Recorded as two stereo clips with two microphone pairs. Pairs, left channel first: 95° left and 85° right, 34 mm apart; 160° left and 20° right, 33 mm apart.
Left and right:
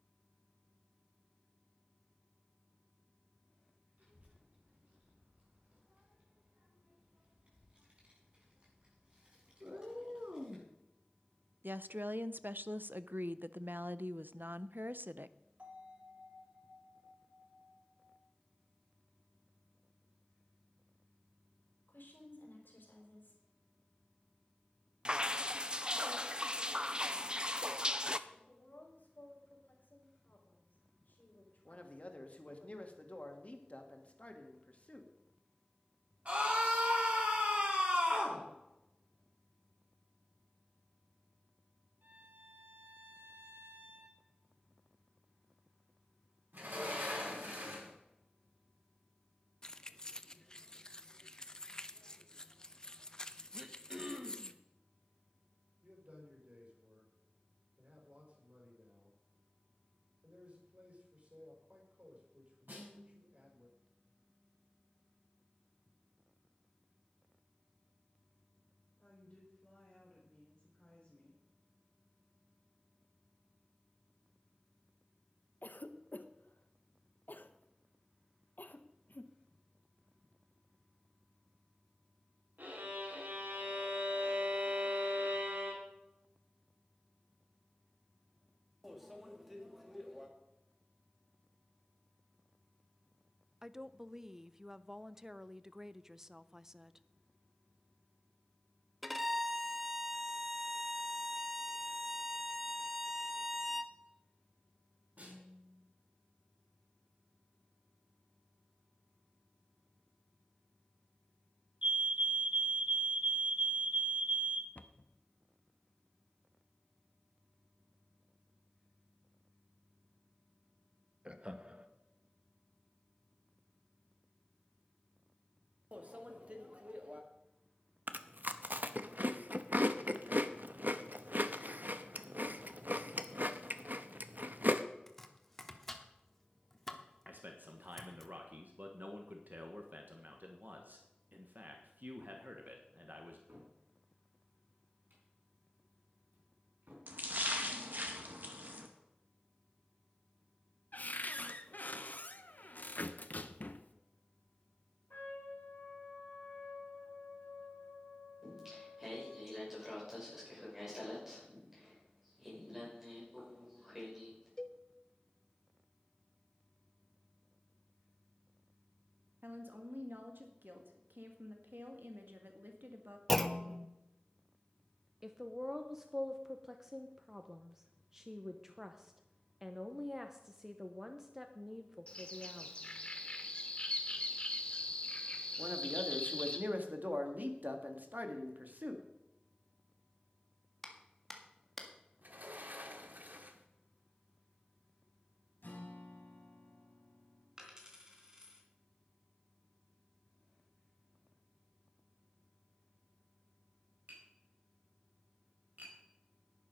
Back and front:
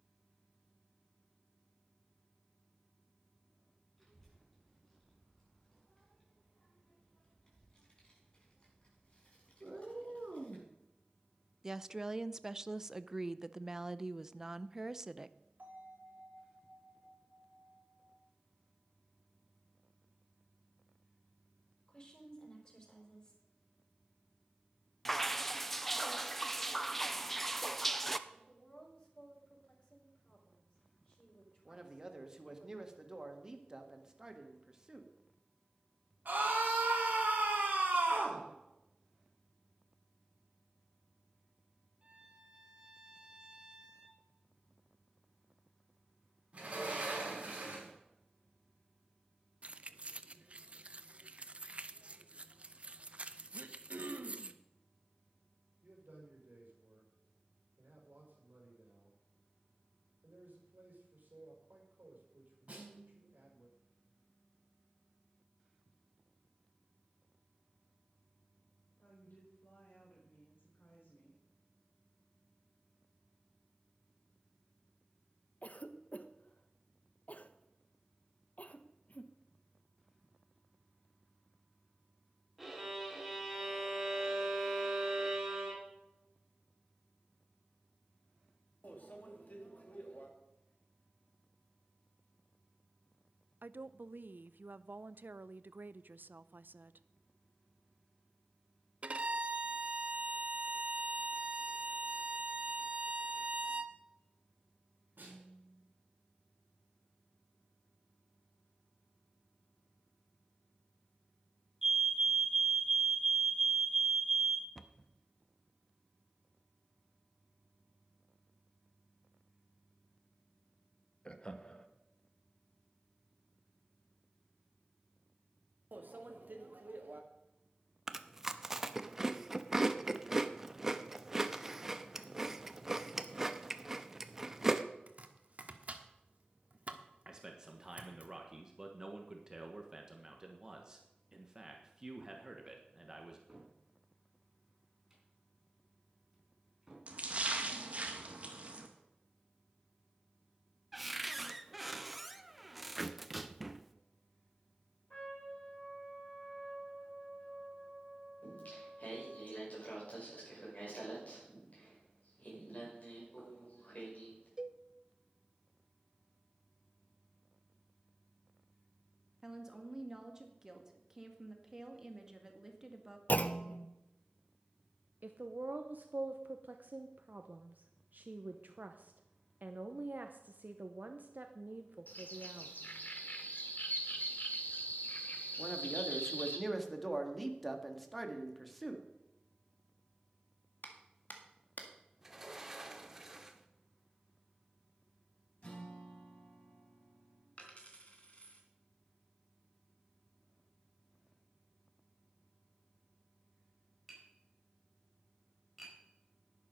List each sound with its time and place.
4.0 s a child speaking: 115° right, 8.5 m; by 10.6 s 150° right, 7 m
9.6 s a cat meowing: 70° right, 2 m
11.6 s a woman speaking: 90° right, 0.5 m
15.6 s a bell: 45° right, 6 m
21.9 s a woman speaking: 100° left, 4.5 m
25.1 s dripping: 115° right, 0.6 m
28.3 s a woman speaking: 115° left, 4 m
31.6 s a man speaking: 50° left, 1.7 m
36.2 s a scream: 45° right, 4 m
42.0 s a violin: 75° right, 2.0 m
46.5 s a sliding door: 70° right, 6.5 m
49.6 s keys jangling: 30° left, 0.6 m
53.5 s throat clearing: 15° right, 1.2 m
55.8 s a man speaking: 40° right, 5 m
62.7 s a snare drum: 65° right, 5 m
69.0 s a woman speaking: 160° left, 4.5 m
75.6 s a cough: 120° left, 1.0 m
82.6 s a violin: 105° right, 2.5 m
88.8 s a microwave: 165° right, 2 m
93.6 s a woman speaking: 15° right, 0.5 m
99.0 s a violin: 5° right, 0.8 m
105.2 s a snare drum: 45° right, 6.5 m
111.8 s a fire alarm: 85° right, 1.1 m
114.8 s a cupboard door: 80° left, 0.7 m
121.2 s laughter: 135° right, 1.2 m
125.9 s a microwave: 40° right, 1.5 m
128.1 s chewing: 95° right, 0.8 m
135.1 s chopping: 15° left, 1.3 m
137.3 s a man speaking: 85° right, 1.5 m
143.5 s a cupboard door: 95° right, 4.5 m
147.1 s a splash: 65° right, 1.8 m
150.9 s a cupboard door: 65° left, 0.7 m
155.1 s a trumpet: 110° left, 3.5 m
158.4 s singing: 160° right, 6 m
164.6 s a cowbell: 35° left, 0.8 m
169.4 s a woman speaking: 90° right, 1.9 m
173.3 s a clunk: 175° right, 0.8 m
175.2 s a woman speaking: 10° right, 0.8 m
182.1 s a bird: 150° left, 1.7 m
185.6 s a man speaking: 110° right, 1.7 m
190.8 s a clap: straight behind, 1.8 m
192.2 s a sliding door: 95° right, 1.3 m
195.6 s a guitar: 115° left, 4 m
197.6 s a dropped coin: 155° right, 3 m
204.1 s tapping: 110° right, 5 m